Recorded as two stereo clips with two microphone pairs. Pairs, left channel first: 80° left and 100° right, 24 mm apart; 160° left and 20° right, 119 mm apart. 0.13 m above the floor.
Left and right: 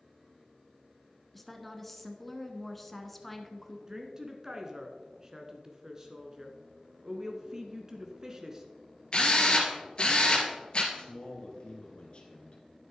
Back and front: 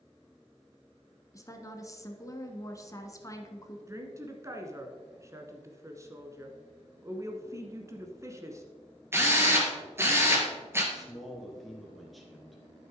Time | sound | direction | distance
1.3 | a woman speaking | 155° left | 1.1 m
3.9 | a woman speaking | 55° right | 1.4 m
9.1 | a drill | 45° left | 2.5 m
10.9 | a man speaking | 70° left | 2.5 m